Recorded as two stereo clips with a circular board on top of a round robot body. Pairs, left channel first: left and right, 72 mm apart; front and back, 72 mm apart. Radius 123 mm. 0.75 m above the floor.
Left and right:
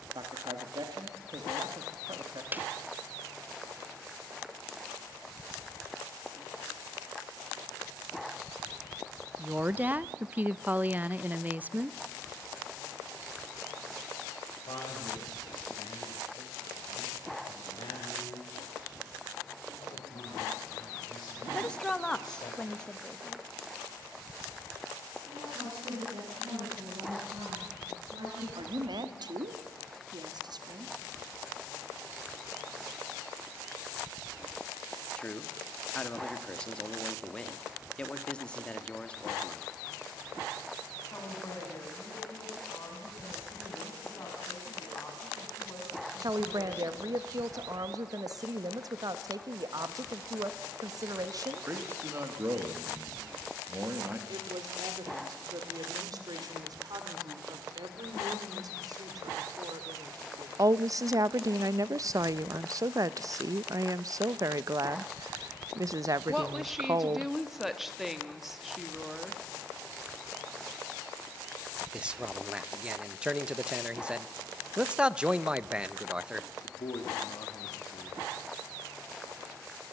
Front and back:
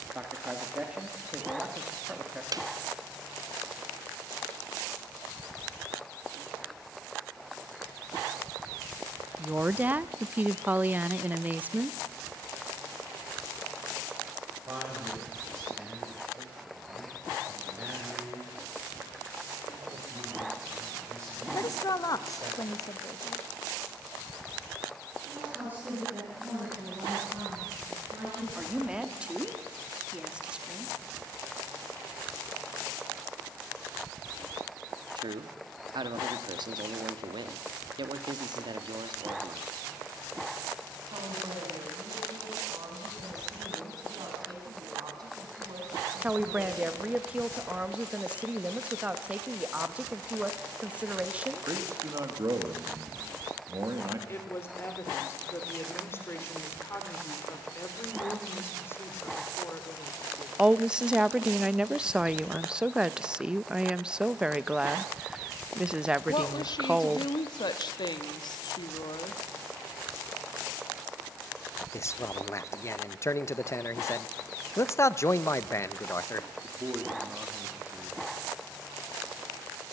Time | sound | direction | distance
0.1 | a man speaking | 110° right | 2.0 m
2.5 | a snare drum | 155° right | 1.2 m
9.4 | a woman speaking | 135° right | 0.6 m
14.7 | a man speaking | 120° left | 4.5 m
21.5 | a woman speaking | 15° left | 1.2 m
25.3 | a woman speaking | 115° right | 10 m
28.6 | a woman speaking | 105° right | 1.8 m
35.1 | a man speaking | 165° left | 1.3 m
41.1 | a woman speaking | 150° left | 6 m
46.2 | a woman speaking | 110° right | 1.1 m
51.7 | a man speaking | 140° right | 1.9 m
54.3 | a woman speaking | 60° right | 3 m
60.6 | a woman speaking | 105° right | 0.6 m
66.3 | a woman speaking | 5° right | 1.4 m
71.8 | a man speaking | 20° right | 0.7 m
76.6 | a man speaking | 110° left | 2.5 m